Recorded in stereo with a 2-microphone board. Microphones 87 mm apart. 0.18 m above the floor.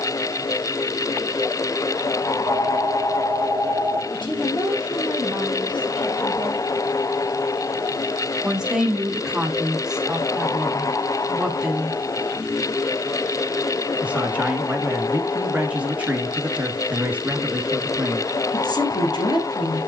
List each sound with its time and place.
2.3 s a phone ringing: 50° left (ahead or behind), 6.5 m
4.1 s a woman speaking: 55° left (ahead or behind), 4.5 m
8.4 s a woman speaking: 5° right (ahead or behind), 1.7 m
14.0 s a man speaking: 15° right (ahead or behind), 2.5 m
18.5 s a woman speaking: 50° left (ahead or behind), 3 m